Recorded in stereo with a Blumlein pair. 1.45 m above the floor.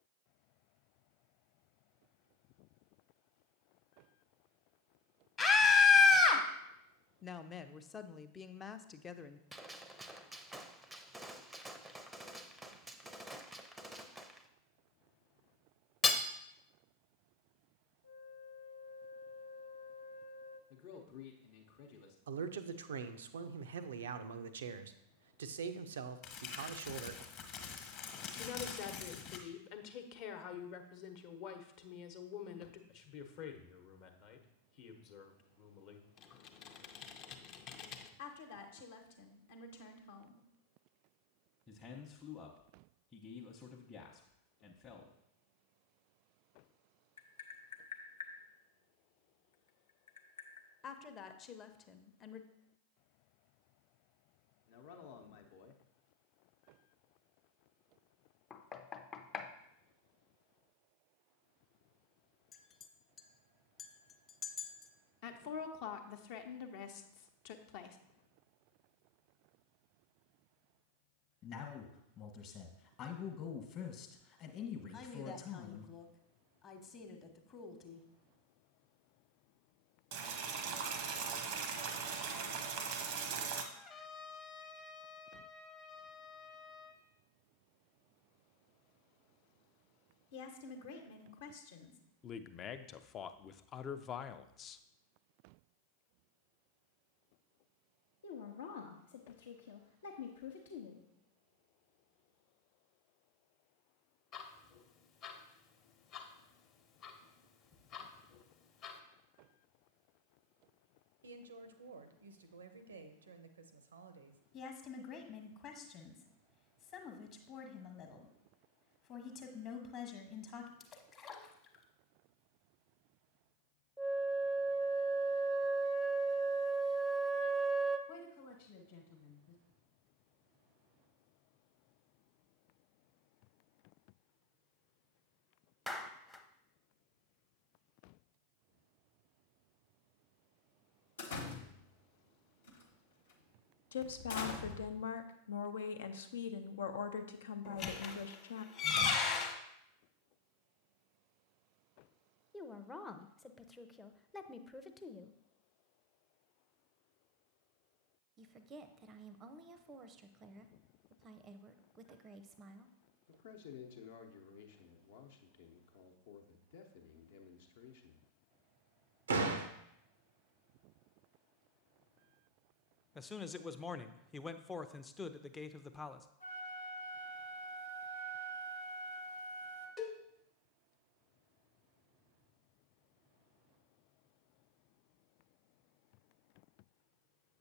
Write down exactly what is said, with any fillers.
Now men were suddenly being massed together in The girl breathed an incredulous. A lurch of the train swung him heavily out among the chairs. To save himself, he caught a shoulder. Do not exaggerate, Philippe, and take care how you represent your wife to me as a woman of... I should be afraid in your room at night, he observed gloomily. After that, she left him and returned home. His hands flew up. He gave a sort of gasp and fell. After that, she left him and re- Now run along, my boy. At four o'clock, the threatened arrests took place. Now, Walter said, I will go first, at any rate I for knew a that time. Kind of look. I'd seen it at the cruelty. He asked him a great many questions. Lig Magda fought with utter violence. You are wrong, said Petruchio. Let me prove it to you. He and George Ward used to go every day during the Christmas holidays. He asked him a great many questions, some of which bored him a little, for he took no pleasure in talking. Quite a collection of gentlemen. Ships bound for Denmark, Norway, and Sweden were ordered to come by the English Channel. You are wrong, said Petruchio. Let me prove it to you. You forget that I am only a forester, Clara, replied Edward with a grave smile. The President's inauguration at Washington called forth a deafening demonstration. As soon as it was morning, he went forth and stood at the gate of the palace.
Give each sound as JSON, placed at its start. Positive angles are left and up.
{"t": 5.4, "sound": "a scream", "azimuth_deg": 20, "distance_m": 0.9}
{"t": 7.2, "sound": "a woman speaking", "azimuth_deg": 20, "distance_m": 0.5}
{"t": 9.5, "sound": "a gunshot", "azimuth_deg": -10, "distance_m": 0.6}
{"t": 16.0, "sound": "hammering", "azimuth_deg": 20, "distance_m": 0.8}
{"t": 18.0, "sound": "a flute", "azimuth_deg": 65, "distance_m": 1.0}
{"t": 20.7, "sound": "a man speaking", "azimuth_deg": 45, "distance_m": 0.8}
{"t": 22.3, "sound": "a man speaking", "azimuth_deg": -60, "distance_m": 0.5}
{"t": 26.2, "sound": "crumpling", "azimuth_deg": 40, "distance_m": 1.3}
{"t": 28.4, "sound": "a woman speaking", "azimuth_deg": 45, "distance_m": 1.0}
{"t": 32.9, "sound": "a man speaking", "azimuth_deg": 45, "distance_m": 1.0}
{"t": 36.2, "sound": "typing on a keyboard", "azimuth_deg": 35, "distance_m": 0.7}
{"t": 38.2, "sound": "a woman speaking", "azimuth_deg": 55, "distance_m": 1.1}
{"t": 41.7, "sound": "a man speaking", "azimuth_deg": 20, "distance_m": 1.0}
{"t": 47.2, "sound": "tapping", "azimuth_deg": 65, "distance_m": 0.8}
{"t": 50.8, "sound": "a woman speaking", "azimuth_deg": 25, "distance_m": 0.8}
{"t": 54.7, "sound": "a man speaking", "azimuth_deg": 50, "distance_m": 0.9}
{"t": 58.5, "sound": "knocking", "azimuth_deg": 20, "distance_m": 0.6}
{"t": 62.5, "sound": "a clink", "azimuth_deg": 20, "distance_m": 0.9}
{"t": 65.2, "sound": "a woman speaking", "azimuth_deg": 50, "distance_m": 0.8}
{"t": 71.4, "sound": "a man speaking", "azimuth_deg": 35, "distance_m": 1.3}
{"t": 74.9, "sound": "a woman speaking", "azimuth_deg": 30, "distance_m": 1.1}
{"t": 80.1, "sound": "boiling", "azimuth_deg": -50, "distance_m": 0.7}
{"t": 83.7, "sound": "a trumpet", "azimuth_deg": 20, "distance_m": 0.9}
{"t": 90.3, "sound": "a woman speaking", "azimuth_deg": 55, "distance_m": 1.1}
{"t": 92.2, "sound": "a man speaking", "azimuth_deg": 25, "distance_m": 0.5}
{"t": 98.2, "sound": "a woman speaking", "azimuth_deg": 60, "distance_m": 0.7}
{"t": 104.3, "sound": "ticking", "azimuth_deg": 35, "distance_m": 1.0}
{"t": 111.2, "sound": "a woman speaking", "azimuth_deg": -65, "distance_m": 0.7}
{"t": 114.5, "sound": "a woman speaking", "azimuth_deg": 35, "distance_m": 1.3}
{"t": 120.8, "sound": "a splash", "azimuth_deg": 25, "distance_m": 1.0}
{"t": 124.0, "sound": "a flute", "azimuth_deg": 0, "distance_m": 0.6}
{"t": 128.1, "sound": "a woman speaking", "azimuth_deg": 50, "distance_m": 1.2}
{"t": 135.9, "sound": "a clap", "azimuth_deg": 0, "distance_m": 0.7}
{"t": 141.2, "sound": "a door slam", "azimuth_deg": 65, "distance_m": 1.2}
{"t": 143.9, "sound": "a woman speaking", "azimuth_deg": 65, "distance_m": 0.6}
{"t": 147.7, "sound": "a squeak", "azimuth_deg": 35, "distance_m": 1.3}
{"t": 152.5, "sound": "a woman speaking", "azimuth_deg": 10, "distance_m": 0.6}
{"t": 158.4, "sound": "a woman speaking", "azimuth_deg": -25, "distance_m": 0.6}
{"t": 163.3, "sound": "a man speaking", "azimuth_deg": 60, "distance_m": 0.9}
{"t": 169.3, "sound": "a door slam", "azimuth_deg": -70, "distance_m": 0.6}
{"t": 173.2, "sound": "a man speaking", "azimuth_deg": 10, "distance_m": 0.5}
{"t": 176.4, "sound": "a flute", "azimuth_deg": 70, "distance_m": 1.1}
{"t": 180.0, "sound": "a cowbell", "azimuth_deg": 20, "distance_m": 1.0}